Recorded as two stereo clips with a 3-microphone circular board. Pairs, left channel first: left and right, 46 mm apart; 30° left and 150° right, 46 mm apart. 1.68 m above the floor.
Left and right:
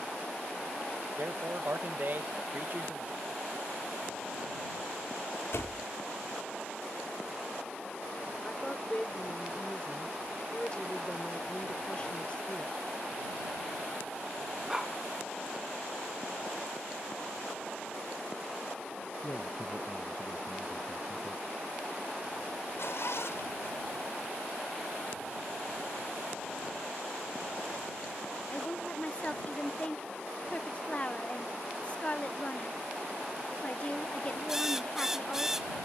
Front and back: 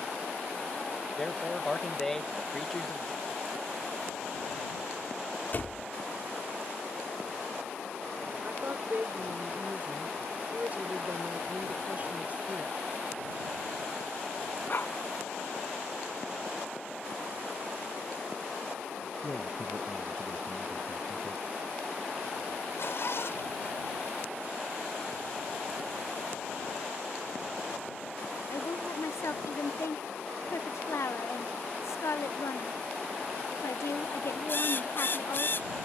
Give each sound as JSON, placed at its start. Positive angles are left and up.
{"t": 1.2, "sound": "a man speaking", "azimuth_deg": -50}
{"t": 5.5, "sound": "a door slam", "azimuth_deg": 75}
{"t": 8.4, "sound": "a woman speaking", "azimuth_deg": 155}
{"t": 14.7, "sound": "a dog barking", "azimuth_deg": -10}
{"t": 19.2, "sound": "a man speaking", "azimuth_deg": 75}
{"t": 22.8, "sound": "a zipper", "azimuth_deg": 60}
{"t": 28.5, "sound": "a woman speaking", "azimuth_deg": 25}
{"t": 34.5, "sound": "a drill", "azimuth_deg": -10}